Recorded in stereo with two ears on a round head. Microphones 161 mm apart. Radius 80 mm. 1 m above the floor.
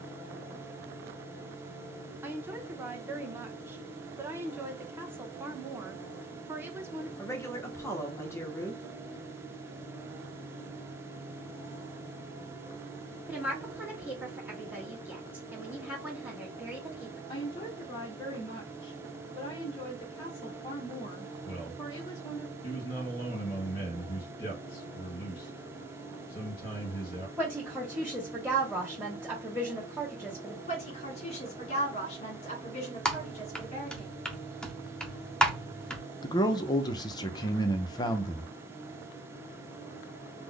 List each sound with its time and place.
2.2 s a woman speaking: 10° right (ahead or behind), 0.7 m
7.2 s a man speaking: 15° left (ahead or behind), 0.7 m
13.3 s a woman speaking: 10° right (ahead or behind), 1.8 m
17.3 s a woman speaking: 25° left (ahead or behind), 0.8 m
21.4 s a man speaking: 35° left (ahead or behind), 2 m
27.4 s a woman speaking: 5° right (ahead or behind), 1.1 m
30.7 s a woman speaking: 40° left (ahead or behind), 1.8 m
33.0 s typing on a keyboard: 5° left (ahead or behind), 0.5 m
36.2 s a man speaking: 20° left (ahead or behind), 0.5 m